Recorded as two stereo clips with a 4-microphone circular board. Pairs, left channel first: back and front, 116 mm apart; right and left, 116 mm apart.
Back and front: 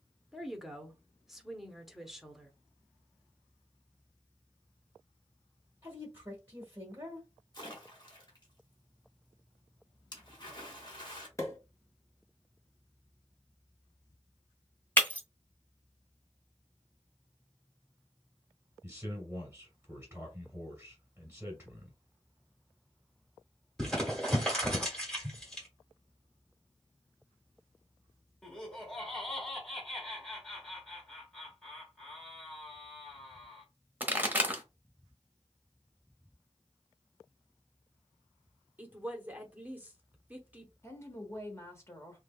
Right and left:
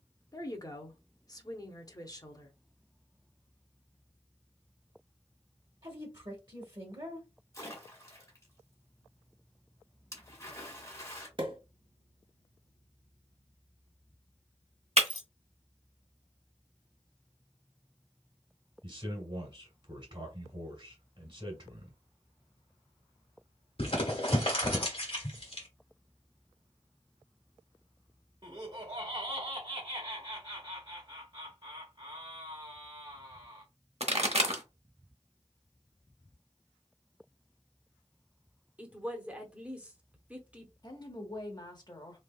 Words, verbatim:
There you go, swinging her to his shoulder. Have you pricked your finger? He sent at once for his talking horse and said to him, It was at least fifty. Send him away, master, or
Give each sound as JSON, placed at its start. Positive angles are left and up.
{"t": 0.3, "sound": "a woman speaking", "azimuth_deg": -85, "distance_m": 0.9}
{"t": 5.8, "sound": "a woman speaking", "azimuth_deg": 60, "distance_m": 1.2}
{"t": 7.5, "sound": "a splash", "azimuth_deg": -145, "distance_m": 2.0}
{"t": 11.4, "sound": "a pop", "azimuth_deg": 120, "distance_m": 1.0}
{"t": 15.0, "sound": "breaking glass", "azimuth_deg": 110, "distance_m": 1.6}
{"t": 18.8, "sound": "a man speaking", "azimuth_deg": 60, "distance_m": 1.8}
{"t": 23.8, "sound": "crumpling", "azimuth_deg": -95, "distance_m": 1.6}
{"t": 28.4, "sound": "laughter", "azimuth_deg": 100, "distance_m": 1.4}
{"t": 34.0, "sound": "a pop", "azimuth_deg": 75, "distance_m": 1.0}
{"t": 38.8, "sound": "a woman speaking", "azimuth_deg": 40, "distance_m": 0.9}
{"t": 40.8, "sound": "a woman speaking", "azimuth_deg": -125, "distance_m": 1.2}